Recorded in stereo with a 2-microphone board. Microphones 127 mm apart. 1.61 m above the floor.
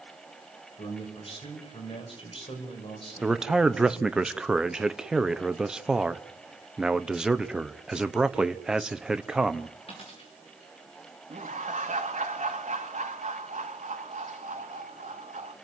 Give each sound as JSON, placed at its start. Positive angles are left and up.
{"t": 0.8, "sound": "a man speaking", "side_deg": 45, "distance_m": 6.5}
{"t": 3.2, "sound": "a man speaking", "side_deg": -5, "distance_m": 1.0}
{"t": 9.9, "sound": "a dropped coin", "side_deg": 50, "distance_m": 7.0}
{"t": 11.3, "sound": "laughter", "side_deg": -75, "distance_m": 2.5}